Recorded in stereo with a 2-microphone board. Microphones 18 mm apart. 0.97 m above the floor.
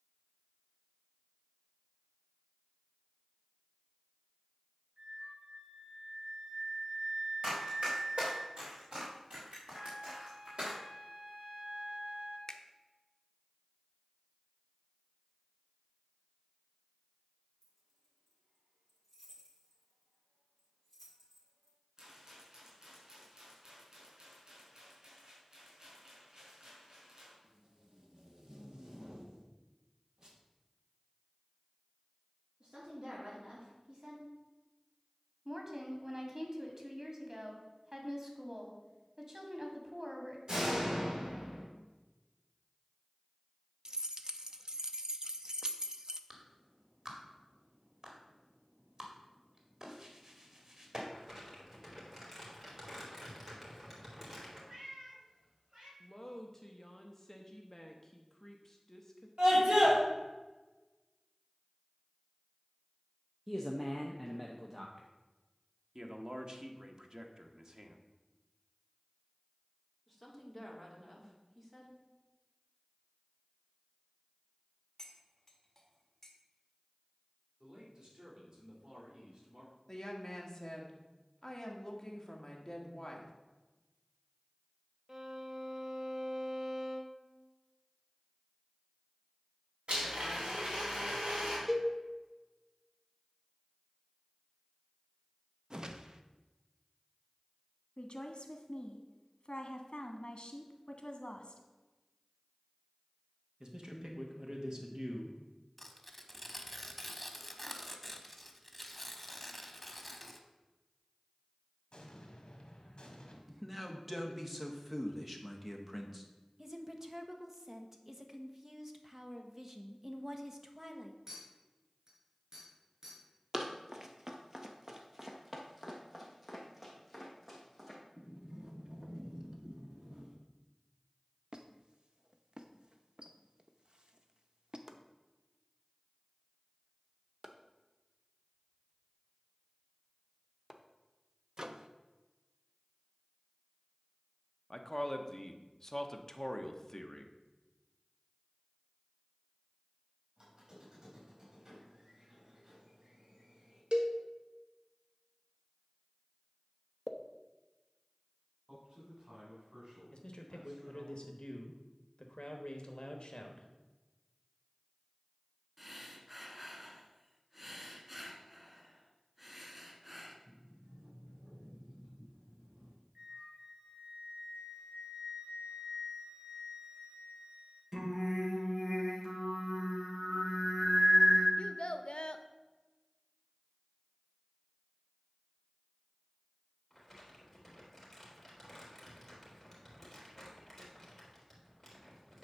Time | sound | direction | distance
5.0 | a flute | 40° right (ahead or behind) | 5 m
7.4 | running footsteps | 75° right (ahead or behind) | 4 m
9.7 | a flute | 65° right (ahead or behind) | 2.5 m
12.5 | a finger snap | 40° left (ahead or behind) | 0.8 m
17.6 | keys jangling | 5° right (ahead or behind) | 3 m
22.0 | a rattle | 40° right (ahead or behind) | 5 m
27.4 | tape being pulled | 40° right (ahead or behind) | 1.5 m
32.6 | a woman speaking | 75° right (ahead or behind) | 2.5 m
35.5 | a woman speaking | 30° right (ahead or behind) | 2.5 m
40.5 | a door slam | 60° right (ahead or behind) | 4.5 m
43.9 | keys jangling | 45° right (ahead or behind) | 0.5 m
46.3 | a clap | 40° right (ahead or behind) | 2 m
51.1 | crumpling | 25° right (ahead or behind) | 3.5 m
54.7 | a cat meowing | 45° right (ahead or behind) | 3.5 m
56.0 | a woman speaking | 20° left (ahead or behind) | 0.9 m
59.4 | a scream | 65° right (ahead or behind) | 5 m
63.5 | a man speaking | 10° right (ahead or behind) | 0.9 m
66.0 | a man speaking | 45° right (ahead or behind) | 1.1 m
70.1 | a woman speaking | 10° right (ahead or behind) | 2.5 m
75.0 | cutlery clinking | 20° left (ahead or behind) | 1.6 m
77.6 | a man speaking | 60° right (ahead or behind) | 3.5 m
79.9 | a woman speaking | 25° left (ahead or behind) | 1.7 m
85.1 | a violin | 30° right (ahead or behind) | 0.7 m
89.9 | a blender | 80° right | 3.5 m
91.7 | a cowbell | 20° right (ahead or behind) | 1.1 m
95.7 | a whoosh | 45° right (ahead or behind) | 0.6 m
98.0 | a woman speaking | 65° left (ahead or behind) | 1.5 m
103.6 | a man speaking | 50° right (ahead or behind) | 1.6 m
105.8 | tearing paper | centre (ahead or behind) | 1.0 m
111.9 | an explosion | 55° left (ahead or behind) | 1.9 m
113.5 | a man speaking | 10° right (ahead or behind) | 1.4 m
116.6 | a woman speaking | 25° right (ahead or behind) | 1.1 m
121.3 | a clink | 40° right (ahead or behind) | 5 m
123.5 | running footsteps | 30° right (ahead or behind) | 1.2 m
128.2 | a sliding door | 50° right (ahead or behind) | 1.3 m
131.5 | a squeak | 60° right (ahead or behind) | 0.8 m
134.9 | chopping | 30° right (ahead or behind) | 0.9 m
141.6 | a microwave | 45° right (ahead or behind) | 0.5 m
144.7 | a man speaking | 25° left (ahead or behind) | 0.9 m
150.4 | a squeak | 45° right (ahead or behind) | 4.5 m
153.9 | a cowbell | 60° right (ahead or behind) | 1.3 m
157.1 | a pop | 15° left (ahead or behind) | 0.9 m
158.7 | a man speaking | 40° right (ahead or behind) | 3.5 m
160.1 | a man speaking | 60° left (ahead or behind) | 1.1 m
165.8 | breathing | 15° right (ahead or behind) | 1.5 m
170.4 | a sliding door | 40° right (ahead or behind) | 5 m
173.2 | a flute | 65° right (ahead or behind) | 2.5 m
177.9 | singing | 30° right (ahead or behind) | 2.0 m
181.6 | a child speaking | 65° left (ahead or behind) | 0.8 m
186.9 | crumpling | 5° left (ahead or behind) | 3.5 m